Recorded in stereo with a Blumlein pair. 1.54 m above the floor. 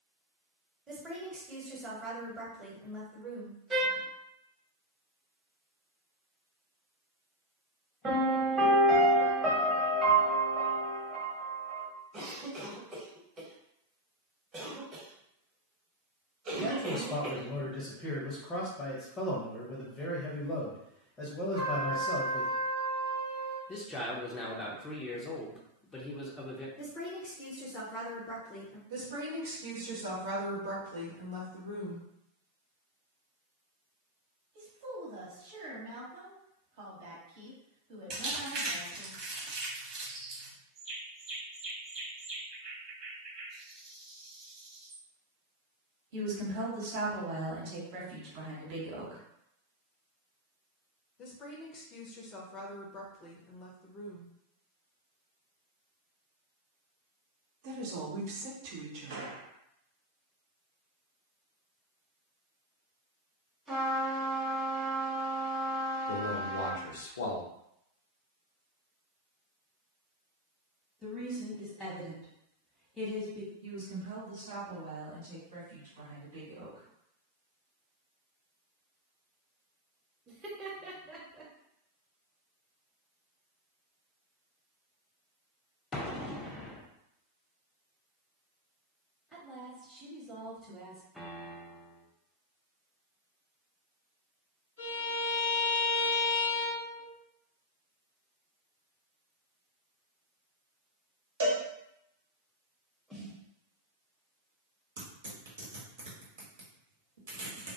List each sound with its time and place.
0.9 s a woman speaking: 15° right, 1.1 m
3.7 s a trumpet: 10° right, 0.8 m
8.0 s a piano: 15° right, 1.1 m
12.1 s a cough: 20° right, 1.1 m
16.6 s a man speaking: 25° left, 0.7 m
21.6 s a trumpet: 60° right, 1.0 m
23.7 s a man speaking: 20° left, 0.5 m
26.8 s a woman speaking: 35° left, 0.6 m
28.9 s a woman speaking: 65° right, 0.9 m
34.5 s a woman speaking: 50° right, 1.0 m
38.1 s crumpling: 35° right, 1.0 m
40.1 s a bird: 30° right, 1.1 m
46.1 s a woman speaking: 45° right, 1.0 m
51.2 s a woman speaking: 30° left, 0.6 m
57.6 s a woman speaking: 45° right, 0.8 m
59.1 s a gunshot: 65° right, 0.6 m
63.7 s a trumpet: 10° right, 1.2 m
66.1 s a man speaking: 60° left, 0.5 m
71.0 s a woman speaking: 10° left, 0.9 m
73.6 s a woman speaking: 70° right, 1.1 m
80.3 s laughter: 15° right, 1.0 m
85.9 s an explosion: 25° left, 0.5 m
89.3 s a woman speaking: 10° right, 1.0 m
91.2 s a piano: 5° left, 0.5 m
94.8 s a violin: 60° left, 0.5 m
101.4 s a cowbell: 60° right, 1.0 m
103.1 s a snare drum: straight ahead, 0.8 m
105.0 s tearing paper: 65° right, 1.0 m